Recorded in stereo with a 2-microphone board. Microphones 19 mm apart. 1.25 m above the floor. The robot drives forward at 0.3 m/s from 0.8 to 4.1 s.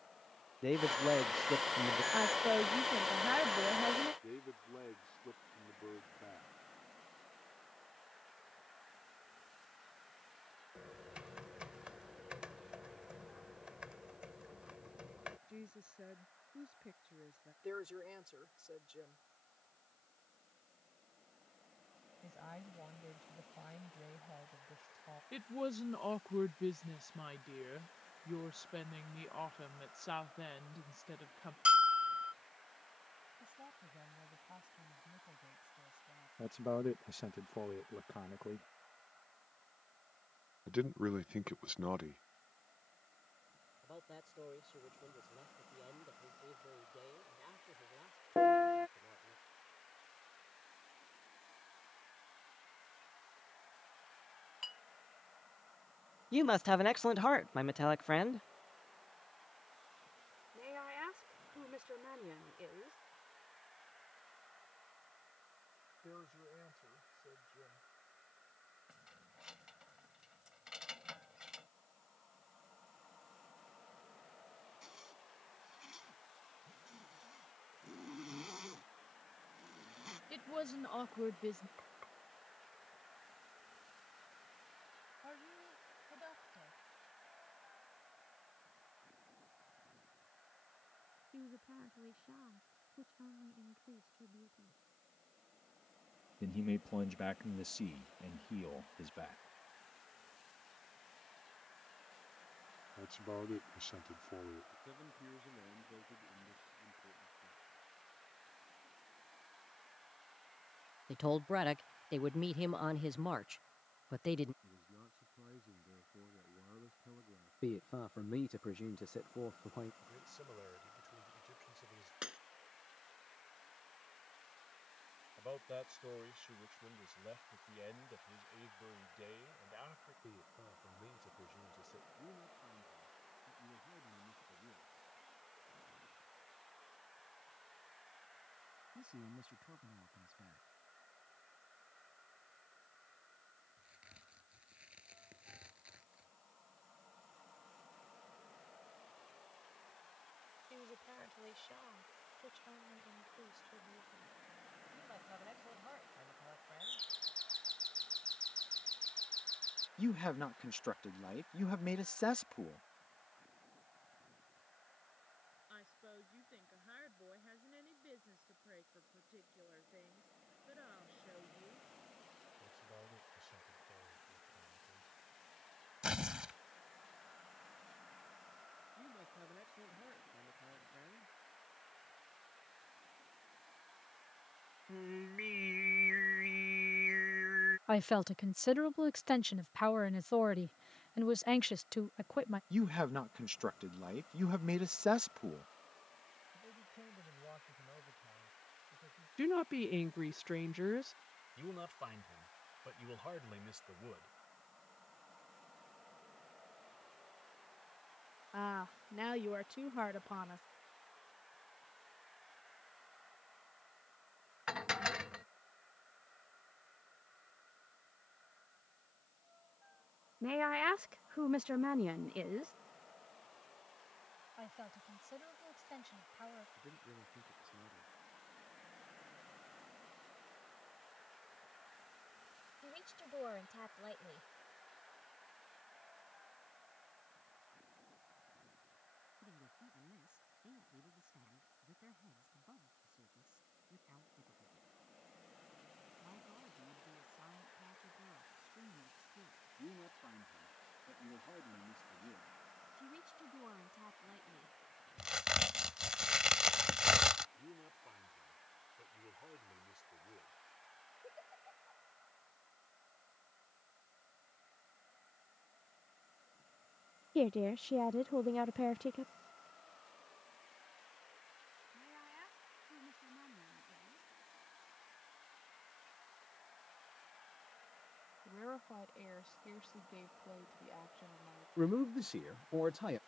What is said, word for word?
David's leg slipped from the bird. I suppose you think a hard boy, hasn't it? David's leg slipped from the bird's back. Jesus said, "Whose picture is that?" "There's your answer," said Jim. His eyes wandered to the fine gray head of this tall... "It was an awkward business, my dear. You're spending the autumn at Southend instead of coming..." He stopped again where the postern of Micklegate still stands. "That's about it," assented Folliot laconically. "I didn't really think it was naughty." About that story, Sir Richmond was left at the end of his Avebury day, and after his last... "You must have an excellent heart, my metallic friend." "May I ask who Mister Mannion is?" "There's your answer," said Jim. "It was an awkward business." "Are you a doctor?" She was apparently shy, which only increased her beauty. Then he may plunge back into the sea and heal his back. "That's about it," assented Folliot. The seven peers alone voted in this important question. They told Braddock they would meet him on his march, but they didn't. It is not surprising, therefore, that wireless telegraph... Be it far from me to presume to set forth the point... Great similarity between the Egyptian civilization... About that story, Sir Richmond was left at the end of his Avebury day, and after... Be it far from me to presume to set... Do you not find here that you are hard on the mythical realist? We'll see when Mister Torpenhow comes back. She was apparently shy, which only increased her beauty. You must have an excellent heart, my metallic friend. You have not constructed life, you have made a cesspool. I suppose you think a hired boy hasn't any business to pray for particular things, but I'll show you. That's about it, assented Folliot laconically. You must have an excellent heart, my metallic friend. I felt a considerable extension of power and authority, and was anxious to equip my... You have not constructed life, you have made a cesspool. They detained him in Washington overtime because he... Do not be angry, strangers. You will not find him, but you will hardly miss the wood. Ah, now you are too hard upon us. May I ask who Mister Mannion is? I felt a considerable extension of power. I didn't really think it was naughty. He reached her door and tapped lightly. Putting your feet in this, they are able to stand with their heads above the surface without difficulty. My garden would be a silent patch of earth, strewn with spirit. You will not find him, but you will hardly miss the wood. She reached her door and tapped lightly. You will not find him, but you will hardly miss the wood. Here, dear, she added, holding out a pair of teacups. May I ask who Mister Mannion is? The rarefied air scarcely gave play to the action of my... Remove the sear, or tie it.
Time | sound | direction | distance
0.6 | a man speaking | 10° left (ahead or behind) | ?
2.1 | a woman speaking | 65° right (ahead or behind) | ?
4.2 | a man speaking | 55° left (ahead or behind) | ?
10.8 | typing on a keyboard | 60° right (ahead or behind) | ?
15.5 | a woman speaking | 60° right (ahead or behind) | ?
17.6 | a woman speaking | 40° right (ahead or behind) | ?
22.2 | a woman speaking | 15° left (ahead or behind) | ?
25.3 | a woman speaking | 10° left (ahead or behind) | ?
31.6 | a bell | 80° right | ?
33.4 | a woman speaking | 85° right | ?
36.4 | a man speaking | 5° right (ahead or behind) | ?
40.7 | a man speaking | 70° right (ahead or behind) | ?
43.8 | a man speaking | 10° left (ahead or behind) | ?
48.4 | a piano | 55° right (ahead or behind) | ?
54.6 | a clink | 15° right (ahead or behind) | ?
56.3 | a man speaking | 30° left (ahead or behind) | ?
60.5 | a woman speaking | 85° right | ?
66.0 | a woman speaking | 15° left (ahead or behind) | ?
68.9 | keys jangling | 35° right (ahead or behind) | ?
74.8 | a zipper | 30° right (ahead or behind) | ?
80.3 | a woman speaking | 35° left (ahead or behind) | ?
81.8 | frying | 65° right (ahead or behind) | ?
85.2 | a woman speaking | 50° right (ahead or behind) | ?
91.3 | a woman speaking | 55° right (ahead or behind) | ?
96.4 | a man speaking | 25° left (ahead or behind) | ?
103.0 | a man speaking | 40° left (ahead or behind) | ?
104.8 | a man speaking | 65° right (ahead or behind) | ?
111.1 | a man speaking | 20° right (ahead or behind) | ?
114.6 | a man speaking | 65° right (ahead or behind) | ?
117.6 | a man speaking | 60° left (ahead or behind) | ?
120.0 | a man speaking | 5° right (ahead or behind) | ?
122.2 | breaking glass | 55° right (ahead or behind) | ?
125.4 | a man speaking | 50° right (ahead or behind) | ?
130.2 | a man speaking | centre (ahead or behind) | ?
132.2 | a man speaking | 10° right (ahead or behind) | ?
138.9 | a man speaking | 85° right | ?
143.8 | a crack | 85° right | ?
150.7 | a woman speaking | 10° right (ahead or behind) | ?
154.9 | a man speaking | 80° right | ?
156.8 | a doorbell | 65° left (ahead or behind) | ?
160.0 | a man speaking | 50° left (ahead or behind) | ?
165.7 | a woman speaking | 75° right (ahead or behind) | ?
172.6 | a man speaking | 20° right (ahead or behind) | ?
176.0 | tearing paper | 50° right (ahead or behind) | ?
179.0 | a man speaking | 90° right | ?
184.9 | singing | 40° right (ahead or behind) | ?
187.9 | a woman speaking | 20° left (ahead or behind) | ?
192.7 | a man speaking | 50° right (ahead or behind) | ?
196.5 | a man speaking | 50° left (ahead or behind) | ?
199.4 | a woman speaking | 10° right (ahead or behind) | ?
201.6 | a man speaking | 45° right (ahead or behind) | ?
208.5 | a woman speaking | 50° right (ahead or behind) | ?
214.7 | dishes clattering | 45° right (ahead or behind) | ?
220.4 | a woman speaking | 70° right (ahead or behind) | ?
224.6 | a woman speaking | 5° right (ahead or behind) | ?
226.8 | a man speaking | 60° right (ahead or behind) | ?
232.8 | a woman speaking | 25° left (ahead or behind) | ?
239.4 | a man speaking | 60° right (ahead or behind) | ?
246.2 | a woman speaking | 85° right | ?
249.8 | a man speaking | 55° left (ahead or behind) | ?
253.0 | a woman speaking | 50° right (ahead or behind) | ?
255.2 | a crack | 40° right (ahead or behind) | ?
257.6 | a man speaking | 35° right (ahead or behind) | ?
261.2 | a giggle | 50° right (ahead or behind) | ?
267.4 | a woman speaking | 5° left (ahead or behind) | ?
271.9 | a woman speaking | 60° right (ahead or behind) | ?
278.4 | a woman speaking | 35° left (ahead or behind) | ?
281.8 | a man speaking | 30° right (ahead or behind) | ?